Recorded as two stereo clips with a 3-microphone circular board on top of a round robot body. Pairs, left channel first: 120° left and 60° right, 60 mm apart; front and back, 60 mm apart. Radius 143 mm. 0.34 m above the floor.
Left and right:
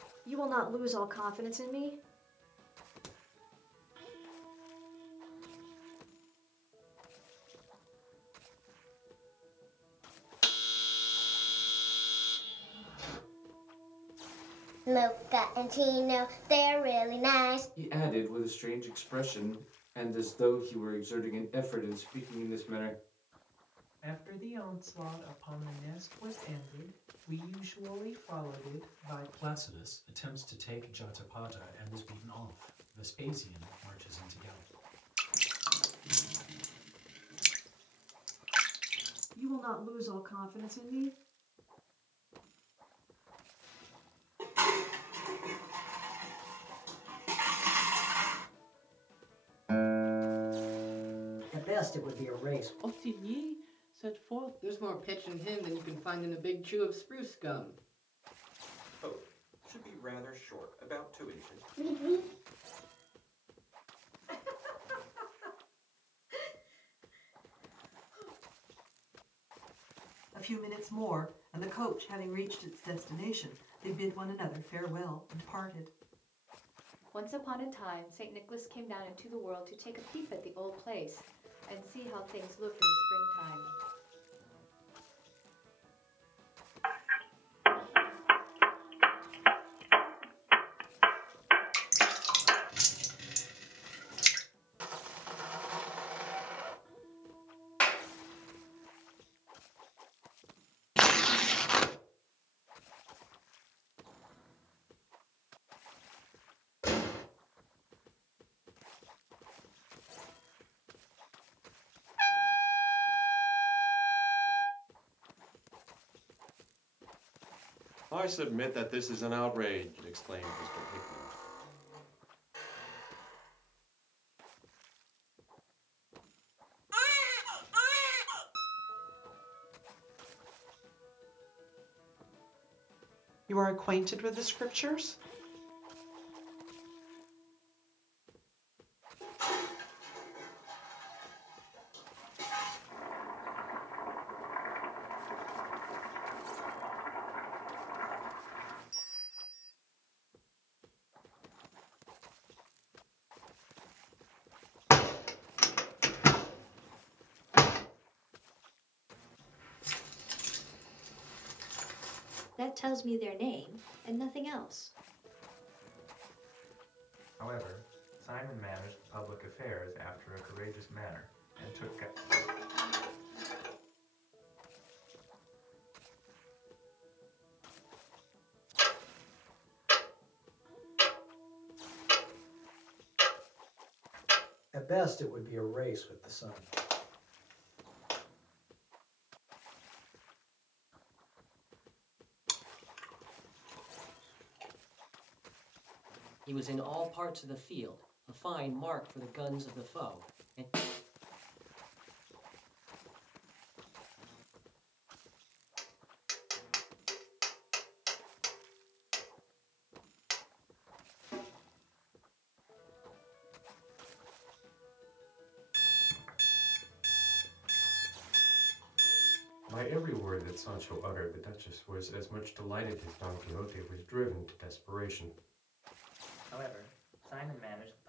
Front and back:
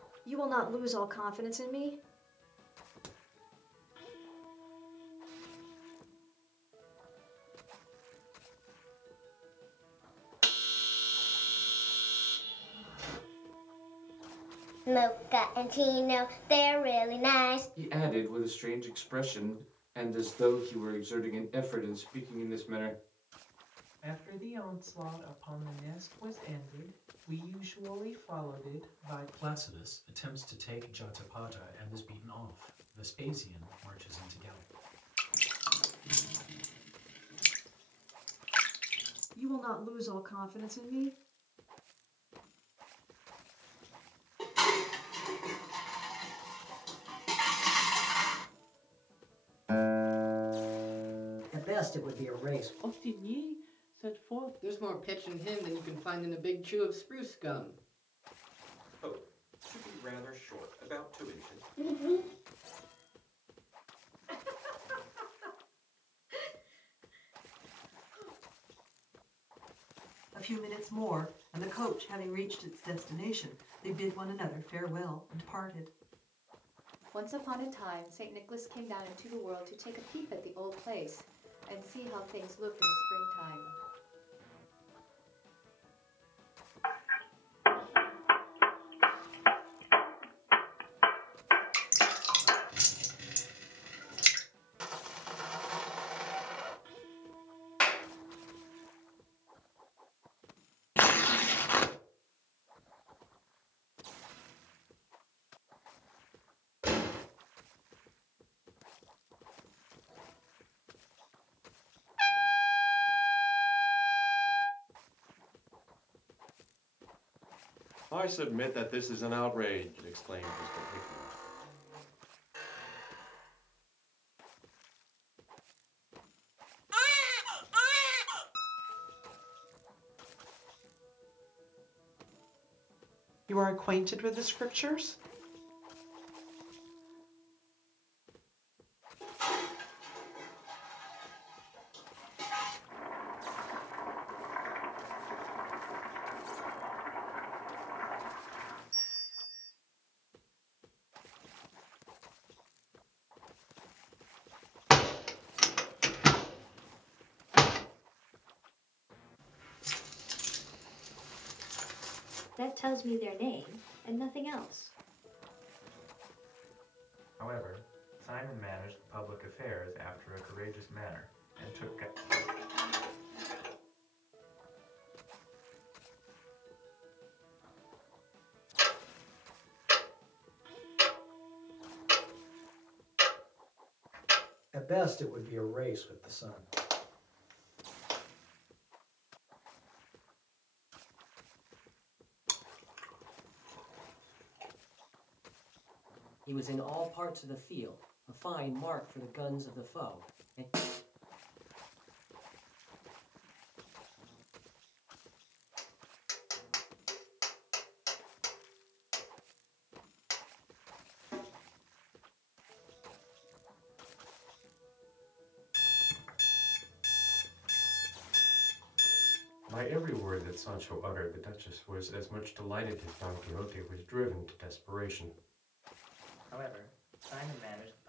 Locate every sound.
0.3 s a woman speaking: 100° right, 0.8 m
3.0 s a crack: 145° right, 1.2 m
10.4 s a bell: 140° left, 1.1 m
14.9 s singing: 45° right, 0.8 m
17.8 s a man speaking: 120° left, 1.2 m
24.0 s a woman speaking: 140° left, 2.0 m
29.4 s a man speaking: 145° left, 2 m
35.2 s dripping: 10° right, 0.6 m
39.4 s a woman speaking: 90° right, 1.2 m
44.4 s dishes clattering: 90° right, 0.9 m
49.7 s a guitar: 130° right, 0.9 m
51.5 s a man speaking: 155° left, 1.8 m
52.8 s a woman speaking: 20° left, 0.9 m
54.6 s a man speaking: 80° left, 1.4 m
59.0 s a man speaking: 80° left, 1.8 m
61.8 s a child speaking: 45° left, 0.8 m
64.3 s a giggle: 125° left, 1.4 m
70.3 s a woman speaking: 75° left, 1.9 m
77.1 s a woman speaking: 170° left, 1.1 m
82.8 s a piano: 30° left, 1.7 m
86.8 s hammering: 5° left, 0.5 m
91.7 s dripping: 145° right, 1.3 m
94.8 s sawing: 115° right, 0.7 m
97.8 s a clap: 65° left, 0.8 m
101.0 s tearing paper: 45° left, 0.5 m
106.8 s an explosion: 135° left, 1.8 m
112.2 s a trumpet: 75° left, 0.6 m
118.1 s a man speaking: 5° right, 0.9 m
120.4 s a squeak: 150° left, 1.8 m
126.9 s a baby crying: 110° right, 0.5 m
128.6 s a piano: 35° right, 0.7 m
133.5 s a woman speaking: 130° right, 0.9 m
139.2 s dishes clattering: 75° left, 1.4 m
142.9 s boiling: 75° left, 1.2 m
148.9 s a bell: 140° right, 1.0 m
154.9 s a door slam: 85° left, 0.7 m
159.4 s keys jangling: 80° left, 0.8 m
162.6 s a woman speaking: 25° left, 1.2 m
167.4 s a man speaking: 140° left, 2.0 m
172.2 s dishes clattering: 135° left, 1.7 m
178.8 s ticking: 155° left, 1.7 m
184.7 s a man speaking: 120° left, 1.5 m
186.7 s a crack: 170° left, 0.8 m
192.5 s chewing: 155° right, 0.7 m
196.5 s a man speaking: 20° left, 1.1 m
200.7 s a snare drum: 175° left, 0.8 m
205.8 s tapping: 30° left, 0.8 m
211.3 s a snare drum: 150° left, 1.8 m
215.7 s an alarm clock: 20° right, 1.0 m
219.7 s a man speaking: 140° left, 2.0 m
226.5 s a man speaking: 150° left, 1.3 m